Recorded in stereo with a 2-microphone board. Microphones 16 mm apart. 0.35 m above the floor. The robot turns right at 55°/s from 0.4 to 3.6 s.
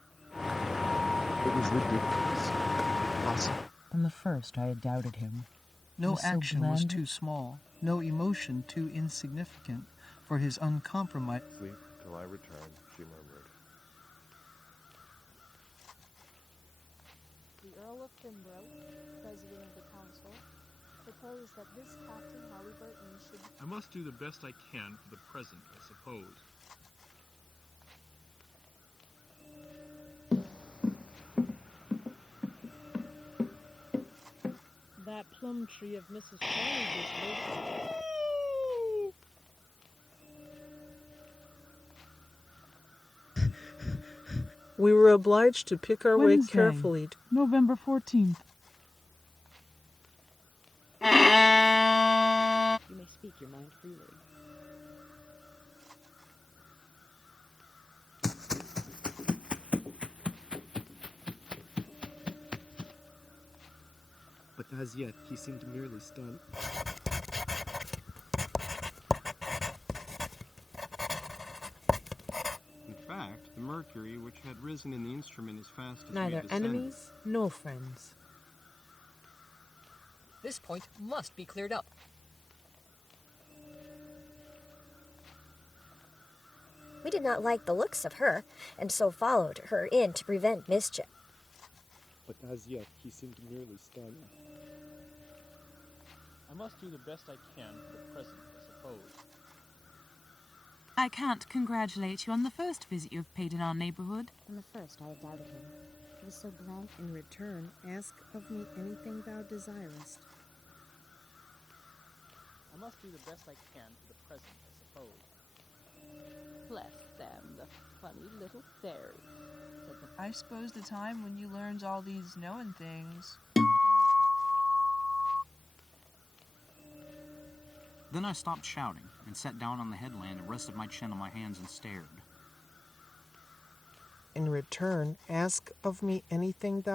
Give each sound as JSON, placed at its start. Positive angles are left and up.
{"t": 1.4, "sound": "a man speaking", "side_deg": 50}
{"t": 3.9, "sound": "a woman speaking", "side_deg": 5}
{"t": 6.0, "sound": "a man speaking", "side_deg": -40}
{"t": 11.5, "sound": "a man speaking", "side_deg": -70}
{"t": 17.6, "sound": "a woman speaking", "side_deg": -45}
{"t": 23.6, "sound": "a man speaking", "side_deg": -55}
{"t": 30.3, "sound": "footsteps", "side_deg": -55}
{"t": 35.0, "sound": "a woman speaking", "side_deg": -80}
{"t": 36.4, "sound": "a scream", "side_deg": -55}
{"t": 43.4, "sound": "breathing", "side_deg": 30}
{"t": 44.8, "sound": "a woman speaking", "side_deg": 0}
{"t": 46.2, "sound": "a woman speaking", "side_deg": 55}
{"t": 51.0, "sound": "a violin", "side_deg": -5}
{"t": 52.9, "sound": "a man speaking", "side_deg": -75}
{"t": 58.2, "sound": "footsteps", "side_deg": -30}
{"t": 64.6, "sound": "a man speaking", "side_deg": -20}
{"t": 66.5, "sound": "writing", "side_deg": 20}
{"t": 72.9, "sound": "a man speaking", "side_deg": -65}
{"t": 76.1, "sound": "a woman speaking", "side_deg": 15}
{"t": 80.4, "sound": "a man speaking", "side_deg": 30}
{"t": 87.0, "sound": "a woman speaking", "side_deg": -15}
{"t": 92.3, "sound": "a man speaking", "side_deg": -45}
{"t": 96.5, "sound": "a man speaking", "side_deg": -65}
{"t": 101.0, "sound": "a woman speaking", "side_deg": 5}
{"t": 104.5, "sound": "a woman speaking", "side_deg": -5}
{"t": 107.0, "sound": "a woman speaking", "side_deg": -15}
{"t": 112.7, "sound": "a man speaking", "side_deg": -25}
{"t": 116.7, "sound": "a woman speaking", "side_deg": -75}
{"t": 120.2, "sound": "a woman speaking", "side_deg": 45}
{"t": 123.6, "sound": "a guitar", "side_deg": -10}
{"t": 128.1, "sound": "a man speaking", "side_deg": 0}
{"t": 134.3, "sound": "a woman speaking", "side_deg": 25}